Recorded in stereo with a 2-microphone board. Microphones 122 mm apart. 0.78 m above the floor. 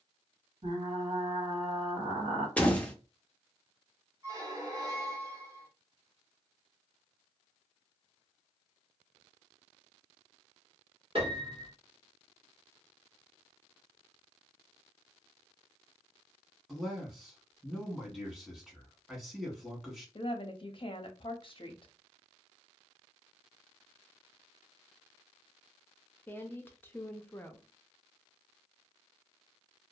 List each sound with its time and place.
0.6 s frying: 55° right (ahead or behind), 1.4 m
2.6 s a door slam: 10° left (ahead or behind), 0.5 m
4.2 s a squeak: 30° right (ahead or behind), 1.1 m
11.2 s a piano: 50° right (ahead or behind), 0.9 m
16.7 s a man speaking: 5° right (ahead or behind), 1.2 m
20.1 s a woman speaking: 45° left (ahead or behind), 0.7 m
26.3 s a woman speaking: 15° left (ahead or behind), 0.5 m